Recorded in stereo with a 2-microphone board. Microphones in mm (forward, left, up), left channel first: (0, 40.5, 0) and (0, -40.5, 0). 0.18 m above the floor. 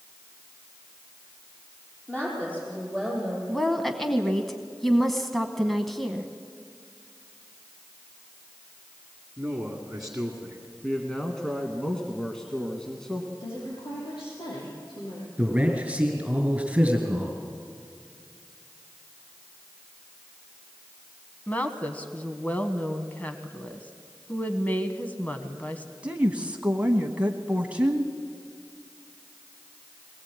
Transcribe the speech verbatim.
Well, at any rate, you must stop the night here. Noah, I still think. We have now tried most of our stores, and so... Does it require much study to learn? The wrench seemed almost physical. Malthus was a well-known capitalist who had made his money by... Do you scorn your good fortune?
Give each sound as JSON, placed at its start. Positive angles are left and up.
{"t": 2.1, "sound": "a woman speaking", "side_deg": 15, "distance_m": 6.0}
{"t": 3.5, "sound": "a woman speaking", "side_deg": 0, "distance_m": 1.0}
{"t": 9.4, "sound": "a man speaking", "side_deg": -10, "distance_m": 2.0}
{"t": 10.8, "sound": "a man speaking", "side_deg": 5, "distance_m": 1.5}
{"t": 13.4, "sound": "a woman speaking", "side_deg": 75, "distance_m": 7.0}
{"t": 15.4, "sound": "a man speaking", "side_deg": -15, "distance_m": 2.5}
{"t": 21.5, "sound": "a woman speaking", "side_deg": 20, "distance_m": 1.3}
{"t": 26.0, "sound": "a woman speaking", "side_deg": -15, "distance_m": 1.1}